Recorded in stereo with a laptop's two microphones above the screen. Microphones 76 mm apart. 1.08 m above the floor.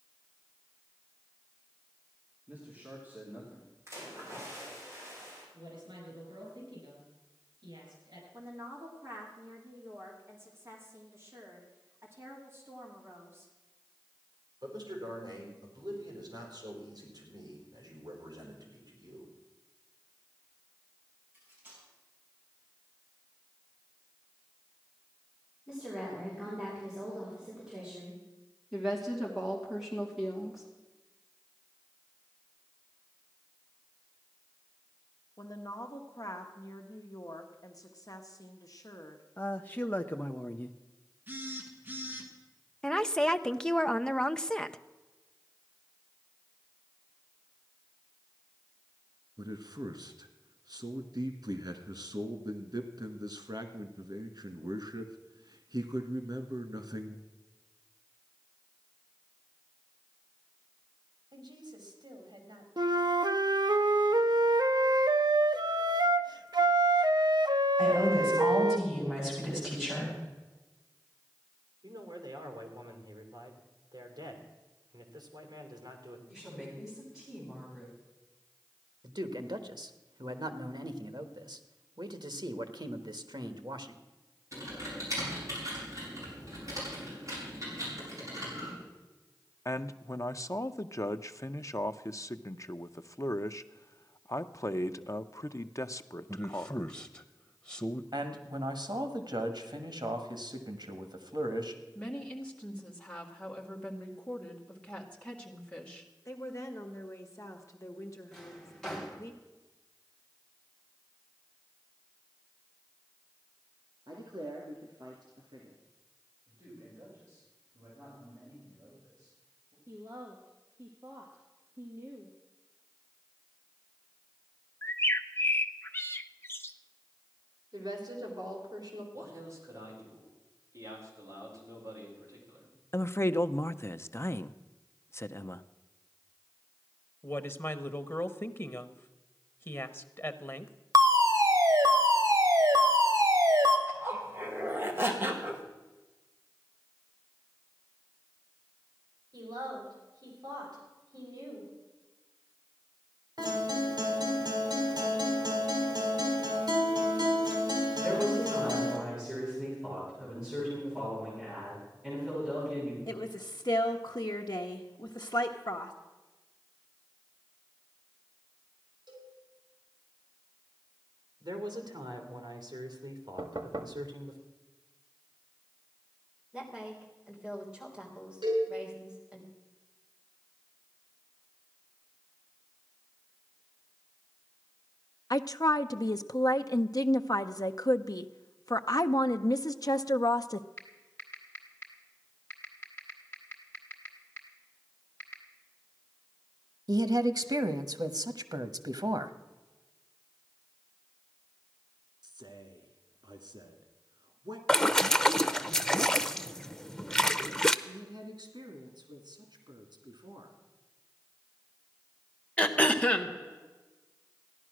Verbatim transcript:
Mister Sharp said nothing. What is my little girl thinking of? He asked at When the novel craft neared New York and success seemed assured, a terrible storm arose. But Mister Darnay, oblivion is not so easy to me as you represent it to be to you. Mister Rattler had gone back to his old office at the Treasury, divested of all personal feelings. When the novel craft neared New York and success seemed assured. Uh, she'll like him, I warn you. And I say I think you are on the wrong scent. But at first, so deeply had his soul been dipped in this fragment of ancient worship, he could remember nothing. And Jesus still had not... I owe this all to you, my sweetest teacher. You know where they are, white woman, he replied. They are dead, and if this white man does not do it... You shall make me some tea, Margaret. The Duke and Duchess, who had not known anything about this, waited to see what came of this strange washing. And when I saw the judge finish off his signature with a flourish, I played a pretty desperate but card. At first... So and when I saw the judge finish off his signature with a flourish... Many instances have, however, been recorded of cats catching fish. They were then on their way south to their winter homes. We... I declare we could fight a frigate. The Duke and Duchess, who had not known anything about this. He loved, he fought, he knew. Divested of all personal... What else could I do? He asked aloud to nobody in particular. I'm afraid old Martha is dying, said Emma. What is my little girl thinking of? He asked at length. He loved, he fought, he knew. Inserting the following ad in a Philadelphia News. It was a still, clear day with a slight frost. There was a time when I seriously thought of inserting the net bake and fill with chopped apples, raisins, and I tried to be as polite and dignified as I could be, for I wanted Missus Chester Ross to... He had had experience with such birds before. Say, I said, what? He had had experience with such birds before.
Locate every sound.
2.5 s a man speaking: 20° right (ahead or behind), 2 m
3.9 s a splash: 35° right (ahead or behind), 6 m
5.5 s a woman speaking: 80° right, 9.5 m
8.3 s a woman speaking: 35° right (ahead or behind), 3 m
14.6 s a man speaking: 65° right (ahead or behind), 5 m
21.3 s cutlery clinking: 25° right (ahead or behind), 6.5 m
25.7 s a woman speaking: 5° right (ahead or behind), 4 m
28.7 s a woman speaking: centre (ahead or behind), 2 m
35.4 s a woman speaking: 50° left (ahead or behind), 1.1 m
39.4 s a man speaking: 25° left (ahead or behind), 0.5 m
41.3 s a phone buzzing: 25° right (ahead or behind), 1.8 m
42.8 s a woman speaking: 10° left (ahead or behind), 0.5 m
49.4 s a man speaking: 65° right (ahead or behind), 1.8 m
61.3 s a woman speaking: 80° right, 3 m
62.8 s a flute: 70° right (ahead or behind), 0.6 m
67.8 s a woman speaking: centre (ahead or behind), 8 m
71.8 s a man speaking: 65° right (ahead or behind), 3 m
76.3 s a woman speaking: 5° right (ahead or behind), 9 m
79.0 s a man speaking: 80° right, 1.3 m
84.5 s typing on a keyboard: 45° right (ahead or behind), 6.5 m
89.7 s a man speaking: 45° left (ahead or behind), 0.6 m
96.3 s a man speaking: 25° left (ahead or behind), 0.8 m
98.1 s a man speaking: 75° right (ahead or behind), 1.9 m
102.0 s a woman speaking: 15° left (ahead or behind), 2.0 m
106.2 s a woman speaking: 45° left (ahead or behind), 1.6 m
108.3 s a drawer: 5° left (ahead or behind), 2.5 m
114.1 s a man speaking: 75° right (ahead or behind), 3 m
116.5 s a man speaking: 40° right (ahead or behind), 4.5 m
119.9 s a woman speaking: 40° right (ahead or behind), 1.6 m
124.8 s a bird: 30° left (ahead or behind), 0.5 m
127.7 s a woman speaking: 60° right (ahead or behind), 3.5 m
129.1 s a man speaking: 40° right (ahead or behind), 4.5 m
132.9 s a man speaking: 35° left (ahead or behind), 0.5 m
137.2 s a woman speaking: 30° left (ahead or behind), 0.9 m
140.9 s a fire alarm: 50° right (ahead or behind), 1.8 m
143.9 s a zipper: 30° right (ahead or behind), 1.6 m
149.3 s a woman speaking: 60° right (ahead or behind), 6.5 m
153.4 s a guitar: 70° right (ahead or behind), 3.5 m
158.0 s a woman speaking: 5° right (ahead or behind), 9 m
163.1 s a woman speaking: 60° left (ahead or behind), 1.1 m
169.1 s a cowbell: 75° right (ahead or behind), 5 m
171.4 s a woman speaking: 75° right (ahead or behind), 2.5 m
173.4 s knocking: 75° right (ahead or behind), 1.2 m
176.5 s a woman speaking: 10° right (ahead or behind), 3.5 m
178.4 s a cowbell: 80° right, 6.5 m
185.3 s a woman speaking: 55° left (ahead or behind), 0.5 m
190.8 s typing on a keyboard: 30° left (ahead or behind), 1.9 m
196.9 s a woman speaking: 65° right (ahead or behind), 1.0 m
202.2 s a man speaking: 80° right, 2 m
204.7 s a splash: 10° left (ahead or behind), 0.7 m
207.8 s a woman speaking: 75° right (ahead or behind), 3 m
212.6 s throat clearing: 20° left (ahead or behind), 0.7 m